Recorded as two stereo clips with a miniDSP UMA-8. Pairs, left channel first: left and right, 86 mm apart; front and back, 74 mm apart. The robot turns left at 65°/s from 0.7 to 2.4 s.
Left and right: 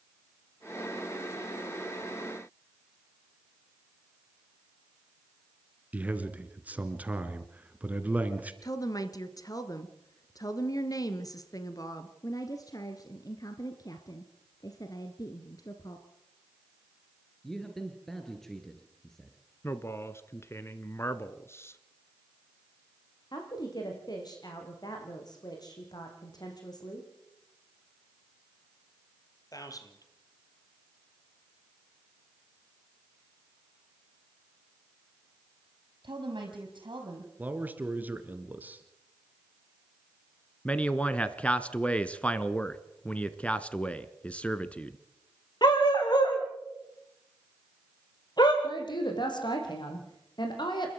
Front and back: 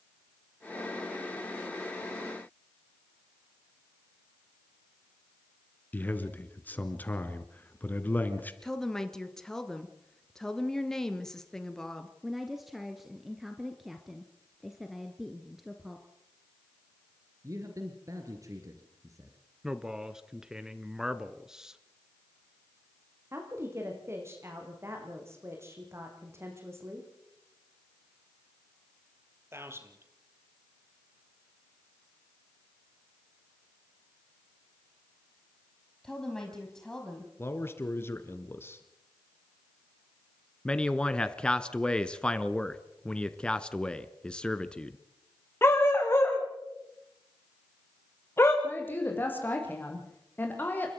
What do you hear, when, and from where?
5.9 s a man speaking: 35° right, 1.9 m
8.6 s a woman speaking: 80° left, 1.9 m
12.2 s a woman speaking: 90° left, 1.6 m
17.4 s a man speaking: 170° left, 2.5 m
19.6 s a man speaking: 105° left, 1.2 m
23.3 s a woman speaking: 125° left, 6.5 m
29.5 s a man speaking: 130° left, 3.5 m
36.0 s a woman speaking: 80° right, 4 m
37.4 s a man speaking: 35° right, 2 m
40.6 s a man speaking: 50° left, 1.1 m
45.6 s a dog barking: 55° left, 4.5 m
48.6 s a woman speaking: 65° left, 5.5 m